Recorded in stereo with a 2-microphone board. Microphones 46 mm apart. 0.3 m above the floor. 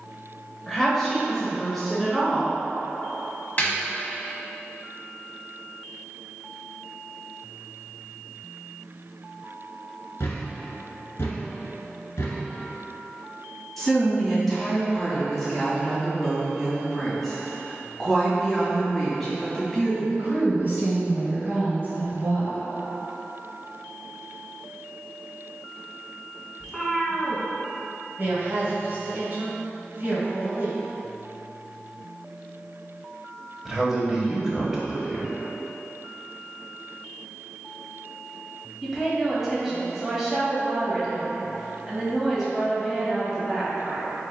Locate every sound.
0.7 s a woman speaking: 5° left (ahead or behind), 1.0 m
3.6 s a snare drum: 40° left (ahead or behind), 1.1 m
10.2 s a thud: 70° left (ahead or behind), 0.9 m
13.8 s a woman speaking: centre (ahead or behind), 1.9 m
20.1 s a woman speaking: 40° right (ahead or behind), 1.9 m
26.6 s a cat meowing: 10° left (ahead or behind), 1.0 m
28.2 s a man speaking: 40° right (ahead or behind), 1.9 m
33.6 s a man speaking: 10° right (ahead or behind), 1.0 m
38.8 s a woman speaking: 5° right (ahead or behind), 1.4 m